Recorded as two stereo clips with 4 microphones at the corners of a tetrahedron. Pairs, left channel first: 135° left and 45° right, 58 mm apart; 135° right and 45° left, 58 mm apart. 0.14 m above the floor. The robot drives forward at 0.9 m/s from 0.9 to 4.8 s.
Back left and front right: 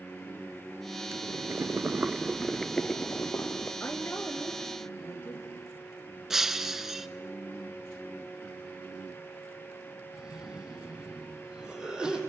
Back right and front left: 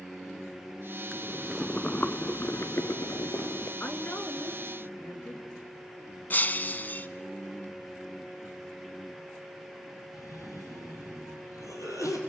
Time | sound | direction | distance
1.1 | boiling | 35° right | 1.1 m
3.8 | a woman speaking | 175° left | 1.9 m
6.3 | breaking glass | 125° right | 0.8 m
10.1 | a cough | 120° right | 4 m